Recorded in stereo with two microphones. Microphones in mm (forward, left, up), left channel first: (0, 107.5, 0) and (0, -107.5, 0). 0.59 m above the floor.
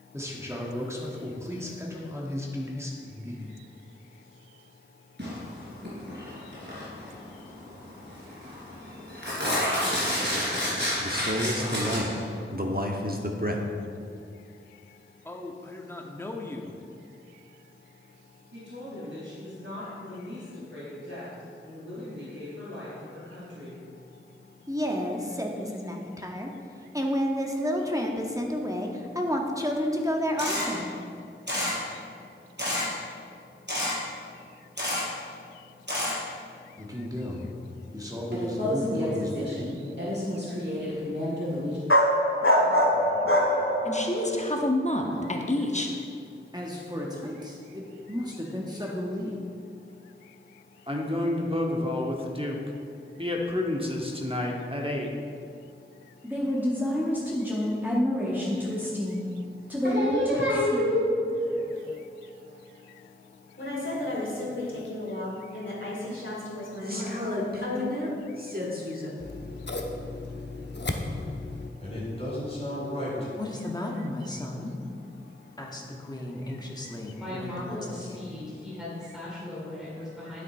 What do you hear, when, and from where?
0.1 s a man speaking: 10° right (ahead or behind), 1.2 m
5.2 s tearing paper: 55° right (ahead or behind), 3 m
11.0 s a man speaking: 45° right (ahead or behind), 0.9 m
15.2 s a man speaking: 10° left (ahead or behind), 0.8 m
18.5 s a woman speaking: 65° right (ahead or behind), 3 m
24.7 s a woman speaking: 15° right (ahead or behind), 0.8 m
30.4 s a camera shutter: 55° right (ahead or behind), 3 m
36.8 s a man speaking: 15° right (ahead or behind), 1.4 m
38.3 s a woman speaking: 55° right (ahead or behind), 1.6 m
41.9 s a dog barking: 75° left (ahead or behind), 1.4 m
43.9 s a woman speaking: 35° left (ahead or behind), 0.7 m
46.5 s a man speaking: 20° right (ahead or behind), 0.8 m
50.9 s a man speaking: 25° right (ahead or behind), 1.0 m
56.2 s a woman speaking: 10° right (ahead or behind), 1.1 m
59.8 s singing: 55° right (ahead or behind), 2.5 m
63.6 s a woman speaking: 65° left (ahead or behind), 2.5 m
66.8 s a woman speaking: 45° right (ahead or behind), 1.6 m
69.2 s scissors: 55° left (ahead or behind), 0.7 m
71.8 s a man speaking: 30° left (ahead or behind), 3.5 m
73.4 s a woman speaking: 20° left (ahead or behind), 1.0 m
77.2 s a woman speaking: 5° right (ahead or behind), 2.5 m